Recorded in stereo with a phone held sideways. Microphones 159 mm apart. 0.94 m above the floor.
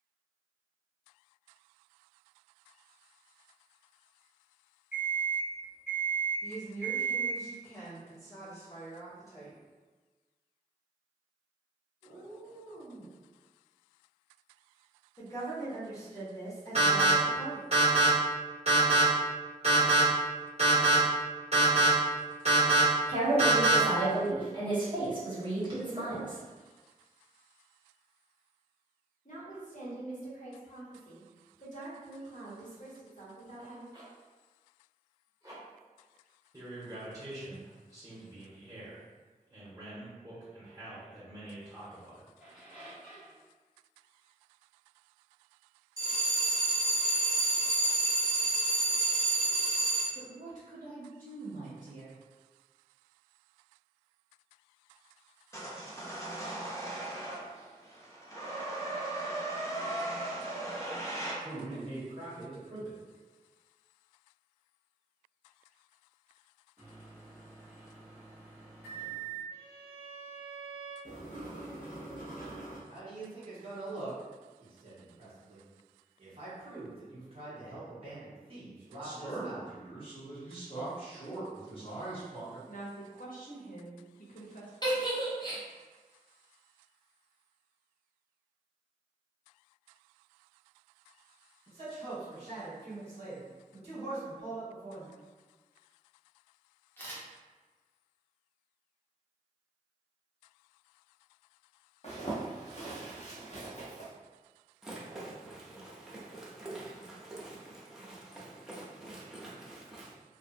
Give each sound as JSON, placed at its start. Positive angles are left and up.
{"t": 4.9, "sound": "an alarm clock", "side_deg": 75, "distance_m": 0.9}
{"t": 6.4, "sound": "a woman speaking", "side_deg": 20, "distance_m": 1.0}
{"t": 12.0, "sound": "a cat meowing", "side_deg": -5, "distance_m": 1.9}
{"t": 15.2, "sound": "a woman speaking", "side_deg": 20, "distance_m": 0.8}
{"t": 16.8, "sound": "an alarm", "side_deg": -45, "distance_m": 1.4}
{"t": 23.1, "sound": "a woman speaking", "side_deg": -30, "distance_m": 1.5}
{"t": 29.2, "sound": "a woman speaking", "side_deg": 55, "distance_m": 1.1}
{"t": 33.9, "sound": "a zipper", "side_deg": -25, "distance_m": 0.7}
{"t": 36.5, "sound": "a man speaking", "side_deg": -25, "distance_m": 0.7}
{"t": 42.4, "sound": "a squeak", "side_deg": -5, "distance_m": 1.8}
{"t": 46.0, "sound": "a bell", "side_deg": -25, "distance_m": 1.2}
{"t": 50.1, "sound": "a woman speaking", "side_deg": -60, "distance_m": 0.7}
{"t": 55.5, "sound": "sawing", "side_deg": 20, "distance_m": 0.5}
{"t": 61.4, "sound": "a man speaking", "side_deg": -35, "distance_m": 1.4}
{"t": 66.8, "sound": "a microwave", "side_deg": -15, "distance_m": 1.3}
{"t": 69.5, "sound": "a violin", "side_deg": 25, "distance_m": 1.2}
{"t": 71.0, "sound": "writing", "side_deg": 65, "distance_m": 0.7}
{"t": 72.9, "sound": "a man speaking", "side_deg": -40, "distance_m": 1.0}
{"t": 79.0, "sound": "a man speaking", "side_deg": 35, "distance_m": 1.2}
{"t": 82.7, "sound": "a woman speaking", "side_deg": 65, "distance_m": 0.9}
{"t": 84.8, "sound": "a giggle", "side_deg": 30, "distance_m": 0.6}
{"t": 91.7, "sound": "a man speaking", "side_deg": -45, "distance_m": 1.6}
{"t": 97.0, "sound": "a camera shutter", "side_deg": 15, "distance_m": 0.8}
{"t": 102.0, "sound": "a zipper", "side_deg": 45, "distance_m": 0.8}
{"t": 104.8, "sound": "a rattle", "side_deg": 0, "distance_m": 0.5}